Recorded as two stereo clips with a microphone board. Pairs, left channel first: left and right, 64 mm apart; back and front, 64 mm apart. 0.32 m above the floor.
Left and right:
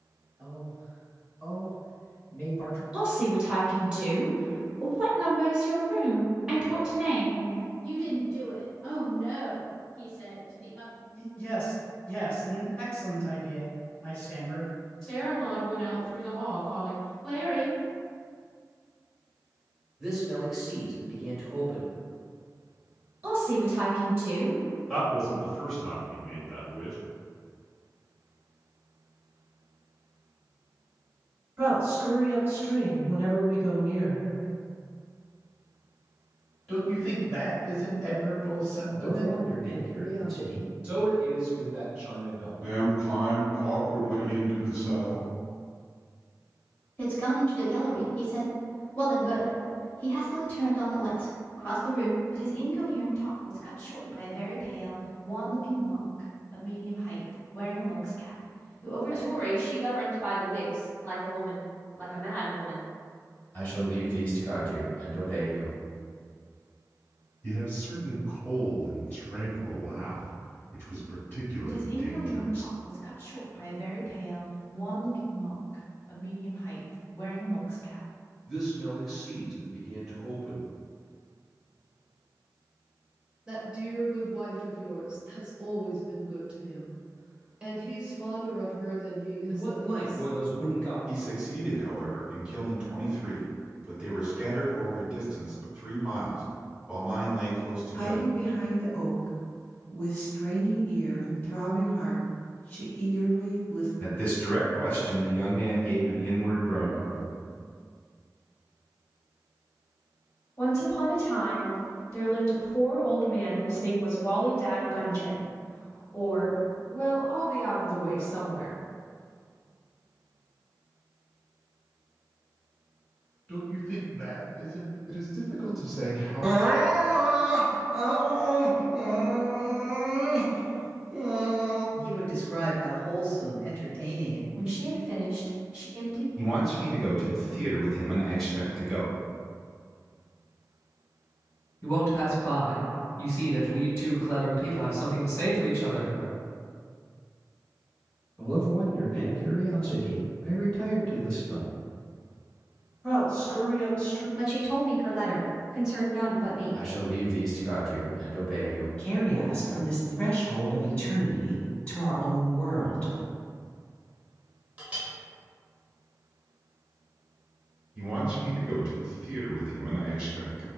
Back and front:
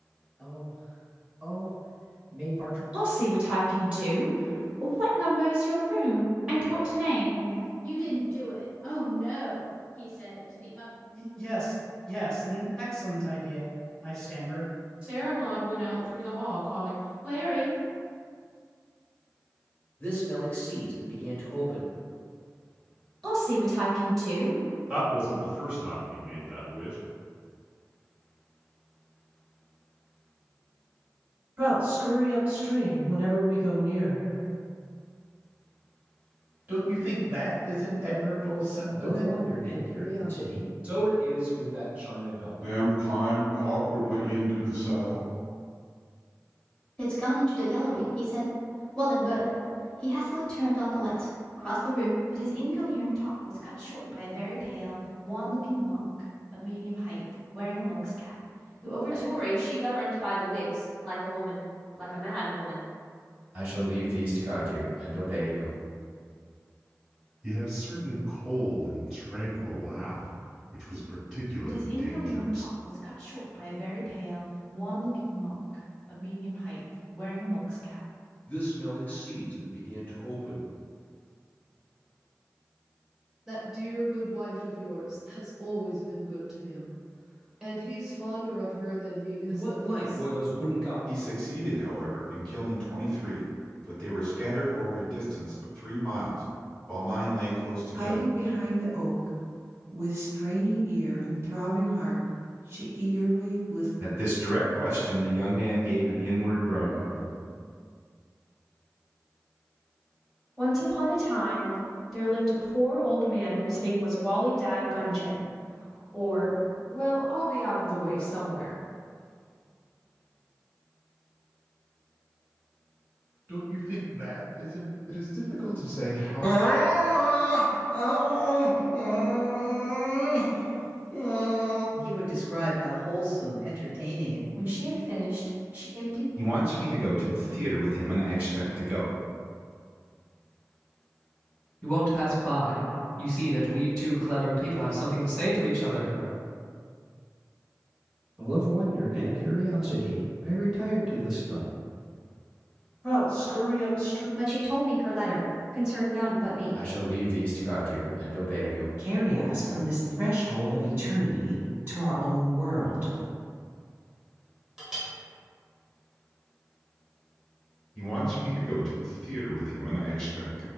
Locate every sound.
0.4 s a man speaking: 95° right, 1.1 m; by 2.8 s 55° left, 1.5 m
2.9 s a woman speaking: 35° right, 0.9 m
7.8 s a woman speaking: 145° left, 1.4 m
11.1 s a man speaking: 110° left, 0.9 m
15.0 s a woman speaking: 15° left, 1.3 m
20.0 s a man speaking: 165° right, 0.9 m
23.2 s a woman speaking: 95° right, 0.9 m
24.9 s a man speaking: 5° left, 1.3 m
31.6 s a woman speaking: 55° right, 1.2 m
36.7 s a man speaking: 5° left, 1.6 m
38.9 s a man speaking: straight behind, 1.2 m
40.8 s a man speaking: 40° right, 1.7 m
42.6 s a man speaking: 35° right, 1.3 m
47.0 s a woman speaking: 120° left, 1.3 m
52.3 s a woman speaking: 100° left, 1.6 m
59.1 s a woman speaking: 105° left, 1.6 m
63.5 s a man speaking: 40° left, 1.8 m
67.4 s a man speaking: 75° left, 1.8 m
71.6 s a woman speaking: 95° left, 1.6 m
78.5 s a man speaking: straight behind, 1.1 m
83.5 s a woman speaking: 60° right, 0.9 m
89.5 s a man speaking: 85° left, 0.8 m
91.1 s a man speaking: 130° right, 1.3 m
97.9 s a woman speaking: 25° left, 1.4 m
104.0 s a man speaking: 45° left, 1.6 m
110.6 s a woman speaking: 90° left, 1.3 m
116.9 s a woman speaking: 120° left, 1.6 m
123.5 s a man speaking: 30° left, 1.8 m
125.1 s a man speaking: 170° right, 0.9 m
126.4 s crying: 165° right, 0.8 m
131.9 s a man speaking: 40° left, 1.4 m
134.6 s a woman speaking: 30° right, 1.3 m
136.4 s a man speaking: 5° left, 1.5 m
141.8 s a man speaking: 105° left, 1.7 m
148.4 s a man speaking: 60° left, 0.9 m
153.0 s a woman speaking: 130° left, 1.2 m
154.3 s a woman speaking: 40° right, 0.9 m
156.7 s a man speaking: 175° left, 1.3 m
159.0 s a woman speaking: 35° left, 1.8 m
164.8 s a clink: 65° right, 0.8 m
167.9 s a man speaking: 115° right, 0.9 m